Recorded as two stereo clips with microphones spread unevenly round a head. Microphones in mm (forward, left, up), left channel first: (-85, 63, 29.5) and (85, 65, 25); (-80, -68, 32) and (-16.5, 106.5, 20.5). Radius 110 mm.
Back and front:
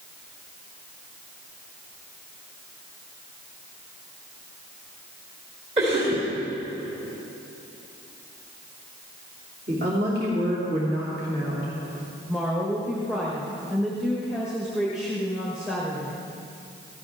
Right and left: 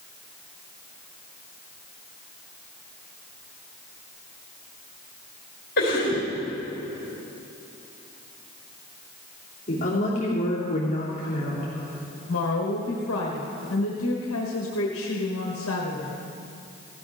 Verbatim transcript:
The unlucky word would not come out. Tomorrow will be Friday, and the Duke has his great shooting on Saturday.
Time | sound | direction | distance
5.8 | a cough | 60° right | 3.5 m
9.7 | a woman speaking | 50° right | 2.5 m
12.3 | a woman speaking | 85° right | 1.3 m